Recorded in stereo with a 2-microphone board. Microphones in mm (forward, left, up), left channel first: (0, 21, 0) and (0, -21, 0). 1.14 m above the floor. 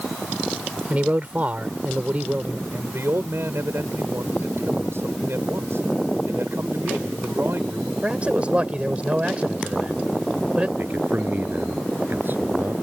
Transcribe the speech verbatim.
And he rode far in the woody wilderness. And the old man evidently wanted to tell him something at once. It had come to me in the drawing room. Perhaps it was lucky there was no accident to the man. But it... They could bring me then.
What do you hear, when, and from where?
0.9 s a man speaking: 35° right (ahead or behind)
2.7 s a man speaking: 75° right (ahead or behind)
8.0 s a man speaking: 30° right (ahead or behind)
10.8 s a man speaking: 50° right (ahead or behind)